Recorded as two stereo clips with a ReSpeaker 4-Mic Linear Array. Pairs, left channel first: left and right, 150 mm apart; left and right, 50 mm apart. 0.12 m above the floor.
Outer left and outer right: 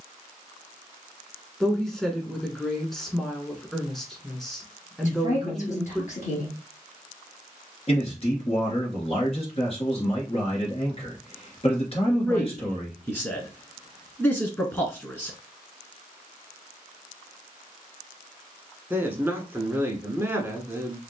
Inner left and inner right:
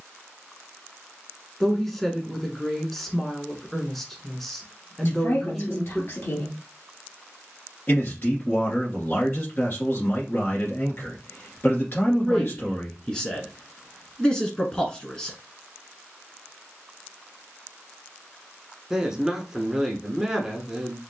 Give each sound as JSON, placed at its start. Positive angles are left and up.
{"t": 1.6, "sound": "a woman speaking", "side_deg": 5, "distance_m": 1.1}
{"t": 5.0, "sound": "a woman speaking", "side_deg": 55, "distance_m": 2.5}
{"t": 7.9, "sound": "a man speaking", "side_deg": 45, "distance_m": 2.0}
{"t": 12.1, "sound": "a man speaking", "side_deg": 15, "distance_m": 1.9}
{"t": 18.9, "sound": "a man speaking", "side_deg": -15, "distance_m": 1.1}